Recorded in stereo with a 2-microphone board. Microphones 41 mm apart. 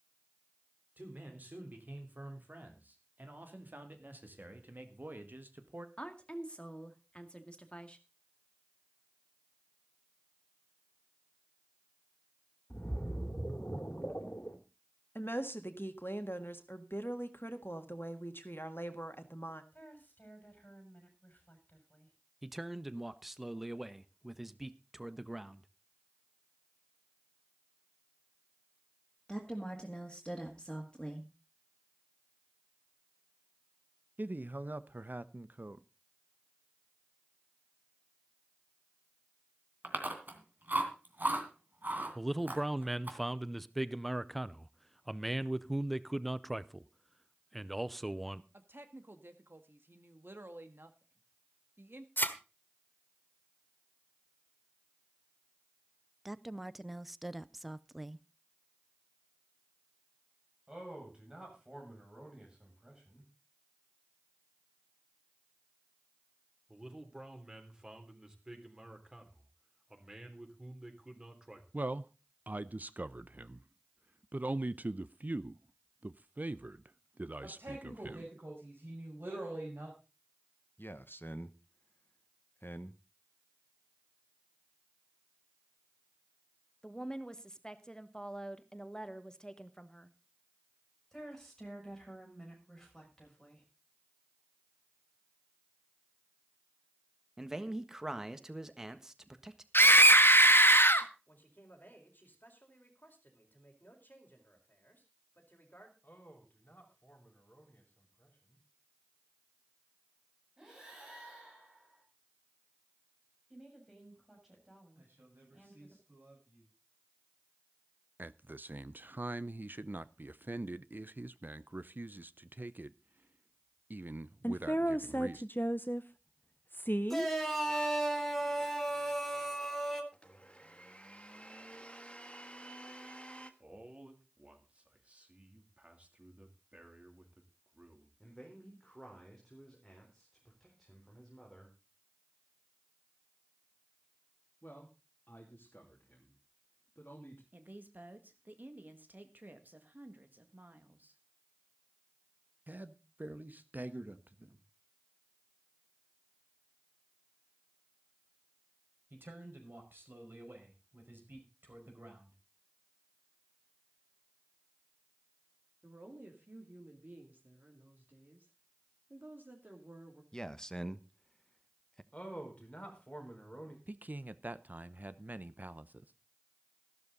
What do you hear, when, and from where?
1.0 s a man speaking: 55° right (ahead or behind), 4 m; by 5.9 s 65° right (ahead or behind), 1.5 m
6.0 s a woman speaking: 25° left (ahead or behind), 2 m
12.7 s a splash: 85° left, 2.5 m
15.2 s a woman speaking: 80° left, 1.7 m
19.7 s a woman speaking: 50° left (ahead or behind), 7 m
22.4 s a man speaking: 10° right (ahead or behind), 0.9 m
29.3 s a woman speaking: 25° left (ahead or behind), 2 m
34.2 s a man speaking: 55° right (ahead or behind), 0.7 m
39.8 s chewing: 50° right (ahead or behind), 2.5 m
42.1 s a man speaking: 5° left (ahead or behind), 0.6 m
48.5 s a woman speaking: 80° right, 1.7 m
52.2 s a thud: 60° left (ahead or behind), 1.4 m
56.2 s a woman speaking: 5° right (ahead or behind), 0.6 m
60.7 s a man speaking: 25° right (ahead or behind), 7.5 m
66.7 s a man speaking: 20° right (ahead or behind), 3 m
71.7 s a man speaking: 45° right (ahead or behind), 0.5 m
77.4 s a woman speaking: 85° right, 5.5 m
80.8 s a man speaking: 65° left (ahead or behind), 1.0 m
86.8 s a woman speaking: 20° left (ahead or behind), 1.3 m
91.1 s a woman speaking: 10° left (ahead or behind), 7 m
97.4 s a man speaking: 10° right (ahead or behind), 1.4 m
99.7 s a scream: 80° left, 1.7 m
101.3 s a man speaking: 50° left (ahead or behind), 4.5 m
106.0 s a man speaking: 45° left (ahead or behind), 6 m
110.6 s breathing: 20° right (ahead or behind), 7.5 m
113.5 s a woman speaking: 10° right (ahead or behind), 7 m
115.0 s a man speaking: 75° right (ahead or behind), 9.5 m
118.2 s a man speaking: 55° right (ahead or behind), 0.6 m
124.4 s a woman speaking: 65° left (ahead or behind), 0.6 m
127.1 s a shout: 5° left (ahead or behind), 3.5 m
130.1 s a blender: 30° left (ahead or behind), 1.4 m
133.6 s a man speaking: 35° right (ahead or behind), 3 m
138.2 s a man speaking: 5° left (ahead or behind), 4 m
144.6 s a man speaking: 50° left (ahead or behind), 3 m
147.5 s a woman speaking: 55° right (ahead or behind), 1.9 m
152.7 s a man speaking: 55° right (ahead or behind), 1.2 m
159.1 s a man speaking: 65° right (ahead or behind), 5 m
165.8 s a woman speaking: 55° right (ahead or behind), 3 m
170.3 s a man speaking: 20° left (ahead or behind), 0.9 m
172.1 s a man speaking: 30° left (ahead or behind), 5 m
173.9 s a man speaking: 50° right (ahead or behind), 0.8 m